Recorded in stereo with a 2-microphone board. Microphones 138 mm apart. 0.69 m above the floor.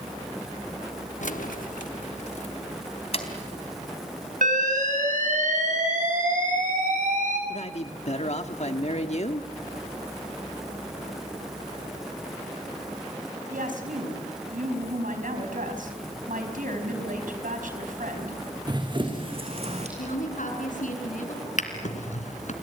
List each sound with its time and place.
1.2 s keys jangling: 60° left (ahead or behind), 0.8 m; by 3.3 s 45° left (ahead or behind), 3.5 m
4.4 s an alarm: 70° right (ahead or behind), 6 m
7.5 s a man speaking: 55° left (ahead or behind), 1.5 m
13.5 s a woman speaking: 75° right (ahead or behind), 4.5 m
18.7 s running footsteps: 30° right (ahead or behind), 4 m; by 19.9 s 55° right (ahead or behind), 3.5 m
20.0 s a woman speaking: 70° left (ahead or behind), 6.5 m
21.6 s a drawer: 60° left (ahead or behind), 2 m